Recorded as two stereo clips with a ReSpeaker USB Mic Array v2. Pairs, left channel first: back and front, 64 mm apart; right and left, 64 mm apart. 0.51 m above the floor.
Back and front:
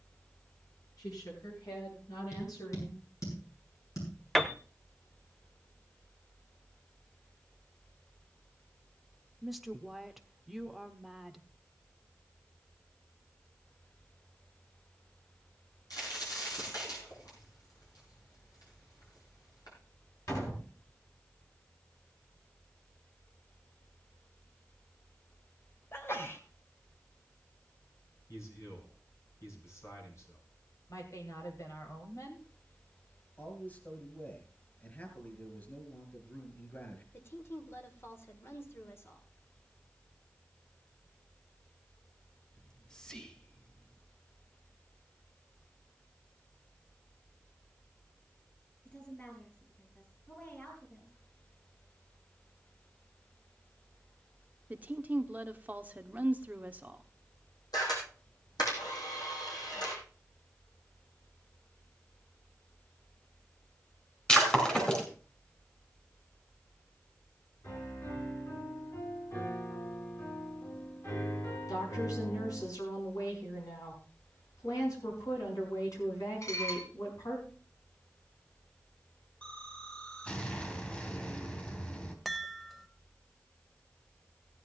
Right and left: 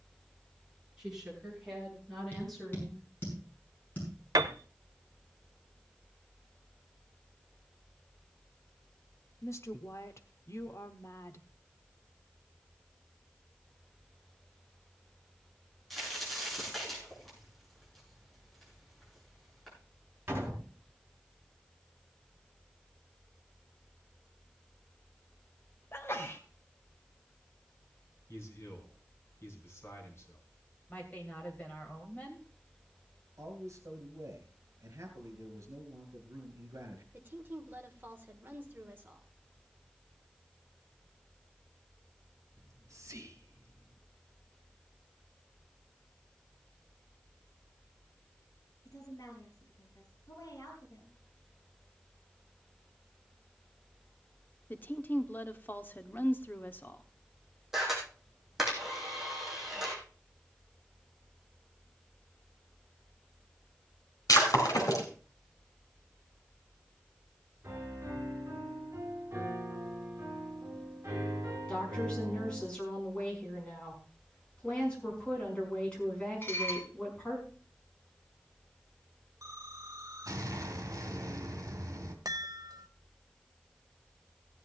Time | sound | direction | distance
1.0 | a woman speaking | 170° left | 8.5 m
2.3 | tapping | 145° right | 6 m
4.3 | a piano | 95° left | 0.6 m
9.4 | a woman speaking | 90° right | 1.1 m
15.9 | a crack | straight behind | 7 m
20.3 | a door slam | 145° left | 5 m
25.9 | a sneeze | 135° right | 2 m
28.3 | a man speaking | 140° right | 3.5 m
30.9 | a woman speaking | 155° right | 3 m
33.4 | a man speaking | 120° left | 3.5 m
37.1 | a woman speaking | 140° left | 1.6 m
42.6 | whispering | 105° left | 2.5 m
48.9 | a woman speaking | 110° right | 5.5 m
54.7 | a woman speaking | 50° right | 0.9 m
57.7 | a camera shutter | 175° left | 4 m
64.3 | breaking glass | 105° right | 3.5 m
67.6 | a piano | 140° left | 4.5 m
71.7 | a woman speaking | 165° right | 5.5 m
76.4 | dishes clattering | 145° right | 3 m
79.4 | an explosion | 110° left | 2.5 m
82.2 | a chime | 90° left | 0.8 m